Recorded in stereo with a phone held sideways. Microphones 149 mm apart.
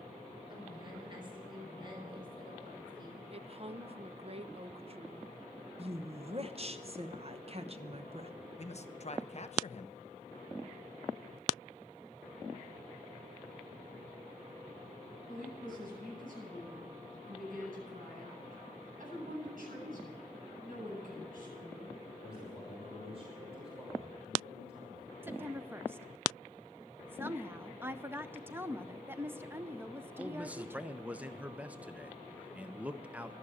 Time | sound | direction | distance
0.5 | a woman speaking | 35° right (ahead or behind) | 5 m
3.3 | a woman speaking | 45° right (ahead or behind) | 0.5 m
5.8 | a woman speaking | 45° right (ahead or behind) | 1.0 m
8.6 | a man speaking | 50° left (ahead or behind) | 0.8 m
15.3 | a woman speaking | 70° right (ahead or behind) | 9.5 m
22.2 | a man speaking | 45° right (ahead or behind) | 4.5 m
25.2 | a woman speaking | 15° right (ahead or behind) | 0.7 m
30.2 | a man speaking | 10° right (ahead or behind) | 0.7 m